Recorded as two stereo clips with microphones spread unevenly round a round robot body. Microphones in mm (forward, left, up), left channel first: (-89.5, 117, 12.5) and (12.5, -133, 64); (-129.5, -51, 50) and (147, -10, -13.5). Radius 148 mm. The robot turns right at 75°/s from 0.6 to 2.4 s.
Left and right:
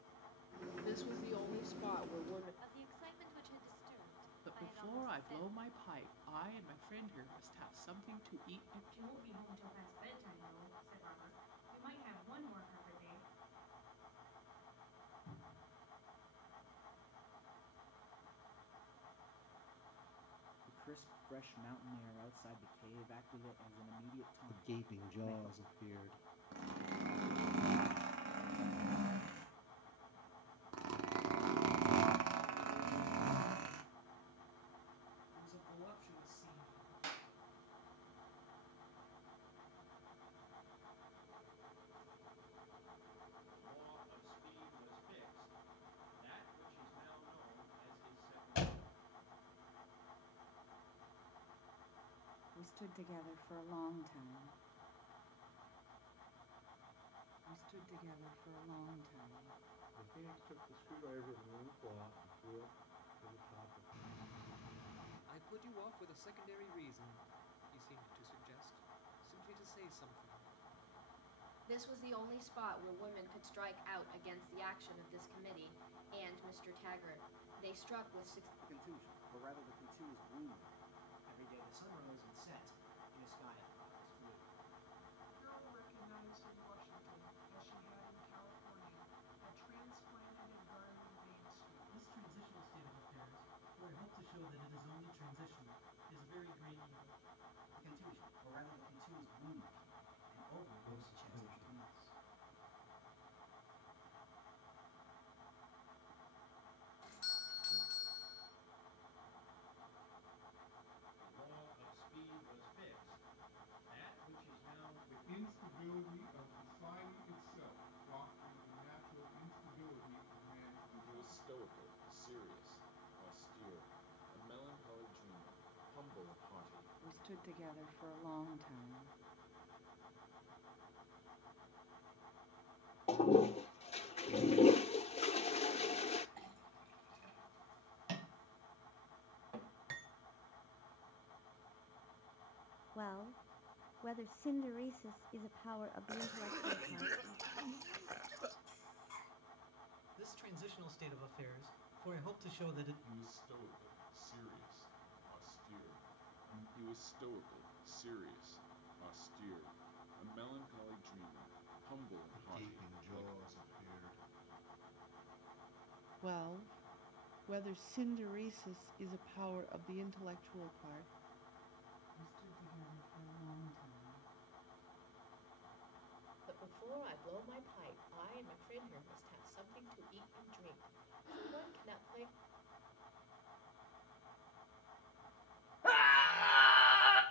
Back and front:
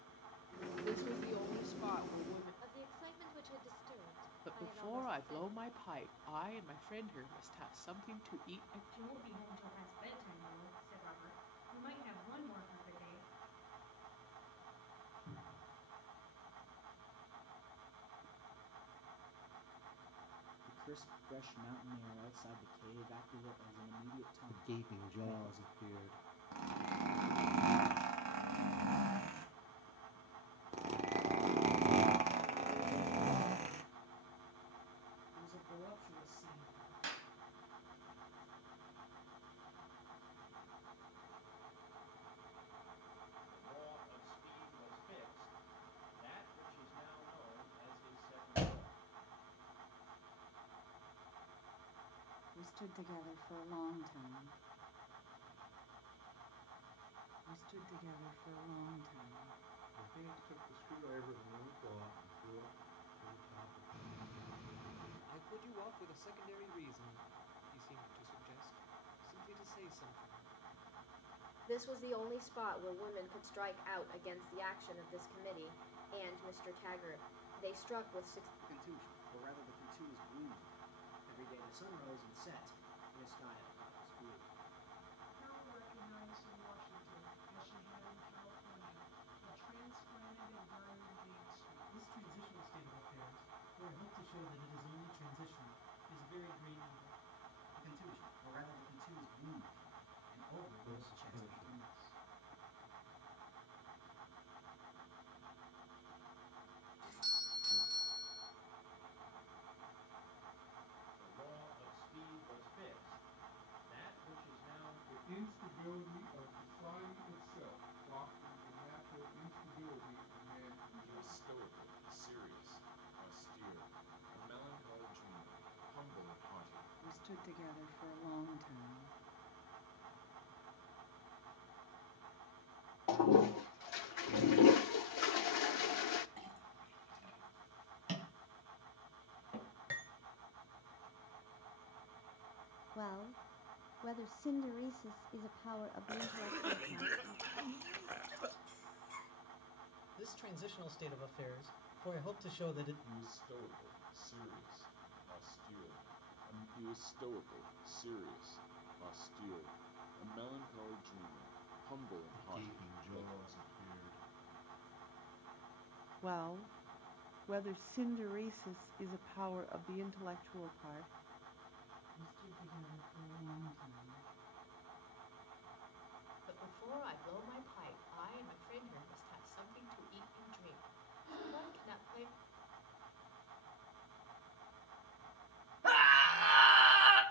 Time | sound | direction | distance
0.8 | a woman speaking | 85° left | 1.7 m
2.6 | a woman speaking | 60° right | 1.4 m
4.5 | a woman speaking | 55° right | 1.1 m
8.9 | a woman speaking | 105° right | 4.5 m
15.3 | a cupboard door | 75° left | 5.5 m
20.7 | a man speaking | 50° left | 0.9 m
24.5 | a man speaking | 115° left | 0.9 m
26.5 | a zipper | 15° right | 2.5 m
30.7 | a zipper | 40° right | 1.3 m
35.4 | a man speaking | 85° left | 8.5 m
37.0 | a clap | 35° right | 3 m
43.5 | a man speaking | 100° right | 3 m
48.5 | a door slam | 90° left | 2.5 m
52.5 | a woman speaking | 100° left | 1.0 m
57.5 | a woman speaking | 10° right | 1.0 m
59.9 | a man speaking | 25° left | 1.6 m
63.9 | a hiss | 100° left | 6.5 m
65.3 | a man speaking | 120° left | 1.2 m
71.7 | a woman speaking | 80° right | 2 m
78.6 | a man speaking | 20° left | 1.3 m
81.3 | a man speaking | 65° right | 5 m
85.4 | a woman speaking | 105° left | 5.5 m
91.9 | a man speaking | 115° right | 4.5 m
97.8 | a man speaking | 30° right | 3.5 m
100.8 | a man speaking | 75° left | 8 m
107.0 | a doorbell | 80° left | 6 m
111.2 | a man speaking | 95° left | 8.5 m
115.1 | a man speaking | 80° left | 7 m
121.0 | a man speaking | 10° left | 2.5 m
127.0 | a woman speaking | 175° right | 1.1 m
133.1 | a toilet flushing | 170° left | 0.8 m
136.4 | a clink | 55° right | 3 m
139.9 | cutlery clinking | 70° right | 1.6 m
142.9 | a woman speaking | 95° left | 0.6 m
146.1 | a cough | 25° left | 0.6 m
148.7 | breathing | 75° left | 9.5 m
150.2 | a man speaking | 95° right | 2 m
153.0 | a man speaking | 60° right | 3 m
156.8 | a man speaking | 35° right | 0.9 m
162.3 | a man speaking | 60° right | 5.5 m
166.2 | a woman speaking | 20° right | 0.7 m
172.2 | a woman speaking | 70° left | 8.5 m
176.5 | a woman speaking | 135° right | 2.5 m
181.2 | breathing | 50° left | 4 m
185.8 | a scream | 35° left | 3 m